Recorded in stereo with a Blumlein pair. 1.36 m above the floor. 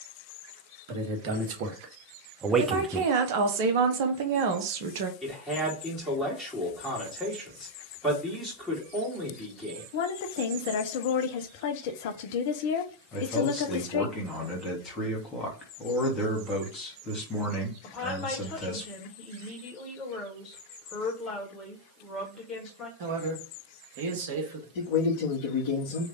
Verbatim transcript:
But it had done its work. Awakened me. If I can't, I'll save on something else, Richard. It had intellectual connotations, but these could only be gained. One of the things that our sorority has pledged itself to do this year I is to look up the street. I fell asleep working on it at three o'clock, or thereabouts, this morning. Upon my touching him, he immediately arose, purred loudly, rubbed against my... However, he is safe. I think waiting till we regain some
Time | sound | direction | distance
0.9 | a man speaking | 50° right | 1.4 m
2.6 | a woman speaking | 50° right | 0.9 m
5.2 | a man speaking | straight ahead | 2.5 m
9.9 | a woman speaking | 55° left | 0.7 m
13.1 | a man speaking | 20° left | 1.7 m
17.8 | a woman speaking | 25° left | 2 m
23.0 | a man speaking | 50° right | 1.3 m
24.8 | a man speaking | 45° left | 1.6 m